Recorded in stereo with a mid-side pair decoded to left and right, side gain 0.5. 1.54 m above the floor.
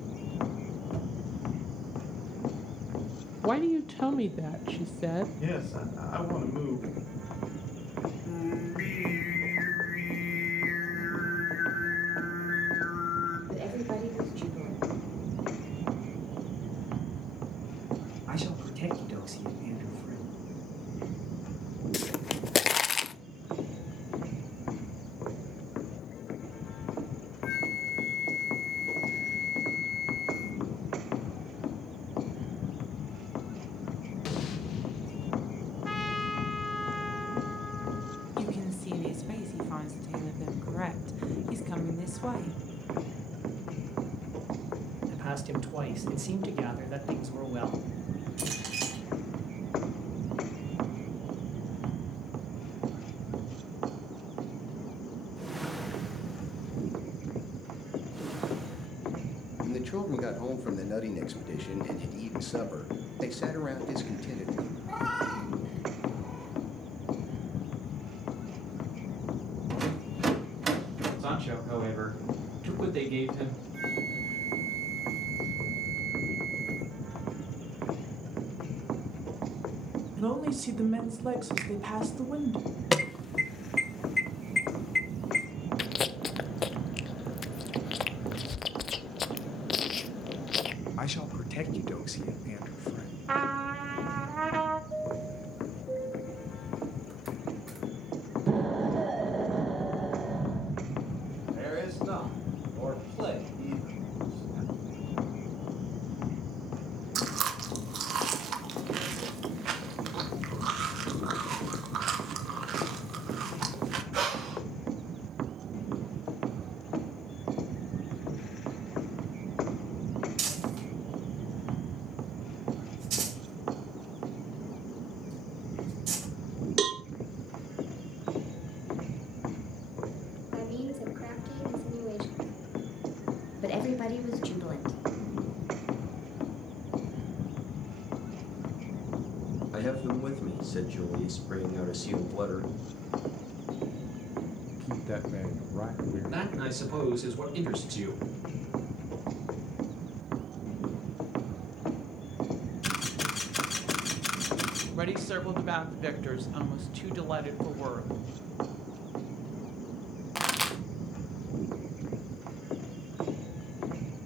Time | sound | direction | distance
0.9 | a cupboard door | 45° right | 2.5 m
3.4 | a woman speaking | straight ahead | 0.6 m
5.4 | a man speaking | 45° left | 1.8 m
8.2 | singing | 65° left | 3 m
13.5 | a woman speaking | 40° right | 5 m
18.3 | a man speaking | 55° right | 6 m
21.9 | a pop | 40° left | 0.5 m
27.4 | a flute | 65° left | 0.6 m
34.2 | an explosion | 60° left | 1.4 m
35.8 | a trumpet | straight ahead | 1.4 m
38.4 | a woman speaking | 10° left | 1.8 m
45.1 | a man speaking | 60° right | 1.9 m
48.4 | a clink | 65° right | 5 m
55.4 | a whoosh | 10° right | 1.4 m
59.6 | a man speaking | 30° left | 1.6 m
64.9 | a cat meowing | 5° left | 3 m
69.7 | a rattle | 40° right | 2.5 m
71.2 | a man speaking | 60° right | 3.5 m
73.7 | a flute | 60° right | 6 m
80.2 | a woman speaking | 40° right | 2 m
81.6 | a finger snap | 70° right | 1.3 m
82.9 | an alarm | 15° left | 1.1 m
85.8 | chewing | 40° left | 0.6 m
91.0 | a man speaking | 55° left | 1.0 m
93.3 | a trumpet | 40° right | 1.4 m
94.9 | a chime | 35° right | 2.0 m
98.5 | an explosion | 35° right | 1.5 m
101.5 | a man speaking | 50° right | 6 m
107.2 | chewing | 65° right | 1.1 m
114.1 | breathing | 60° right | 2.0 m
120.4 | crumpling | 70° right | 5.5 m
126.8 | a cowbell | 55° right | 0.7 m
130.5 | a woman speaking | 45° right | 4.5 m
133.6 | a woman speaking | 60° left | 1.7 m
139.7 | a man speaking | 50° left | 1.7 m
144.7 | a man speaking | straight ahead | 0.9 m
146.3 | a man speaking | 55° right | 4.5 m
152.8 | a camera shutter | 25° left | 2.0 m
155.0 | a woman speaking | 65° right | 1.3 m
160.3 | a pop | 10° right | 1.6 m